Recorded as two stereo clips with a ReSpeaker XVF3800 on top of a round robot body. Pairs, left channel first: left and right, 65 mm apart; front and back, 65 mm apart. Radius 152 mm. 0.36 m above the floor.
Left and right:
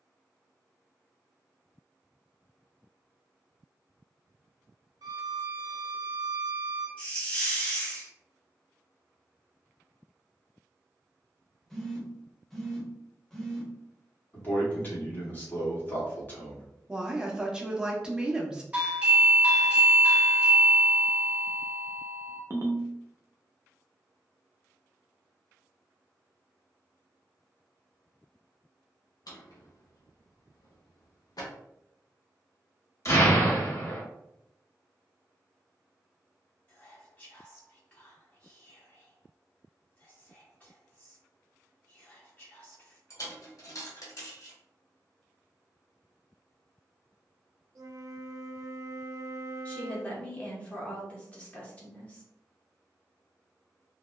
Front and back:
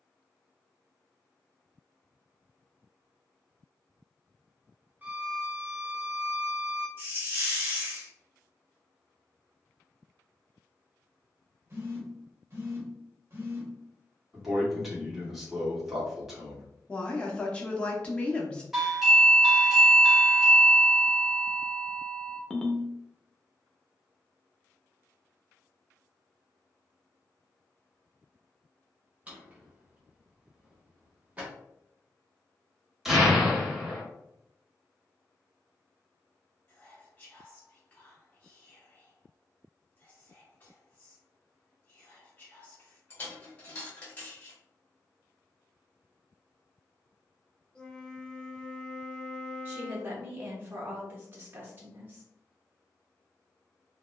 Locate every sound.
5.0 s a violin: 110° right, 0.5 m
7.0 s a hiss: 145° left, 1.3 m
11.7 s a phone buzzing: 170° left, 1.0 m
14.3 s a man speaking: 100° left, 1.5 m
16.9 s a woman speaking: 35° right, 0.8 m
18.7 s a doorbell: 100° right, 1.3 m
22.5 s a ringtone: 80° right, 0.7 m
29.3 s a drawer: 110° left, 0.7 m
33.0 s an explosion: 95° left, 1.4 m
36.7 s whispering: 40° left, 1.0 m
43.1 s a dropped coin: 65° left, 1.1 m
47.8 s a flute: 75° right, 0.6 m
49.6 s a woman speaking: 140° left, 1.0 m